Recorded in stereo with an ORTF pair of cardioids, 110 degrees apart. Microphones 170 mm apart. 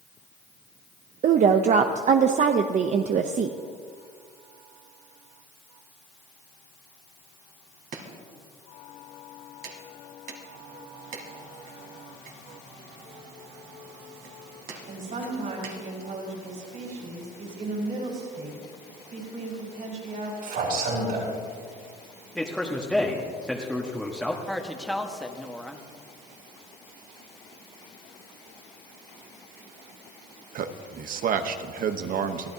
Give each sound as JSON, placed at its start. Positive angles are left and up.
{"t": 1.2, "sound": "a woman speaking", "azimuth_deg": -45, "distance_m": 0.8}
{"t": 7.9, "sound": "chopping", "azimuth_deg": -65, "distance_m": 2.5}
{"t": 14.9, "sound": "a woman speaking", "azimuth_deg": -55, "distance_m": 5.0}
{"t": 20.4, "sound": "a man speaking", "azimuth_deg": -65, "distance_m": 7.0}
{"t": 22.4, "sound": "a man speaking", "azimuth_deg": 0, "distance_m": 1.4}
{"t": 24.5, "sound": "a woman speaking", "azimuth_deg": 0, "distance_m": 1.4}
{"t": 30.6, "sound": "a man speaking", "azimuth_deg": -60, "distance_m": 1.0}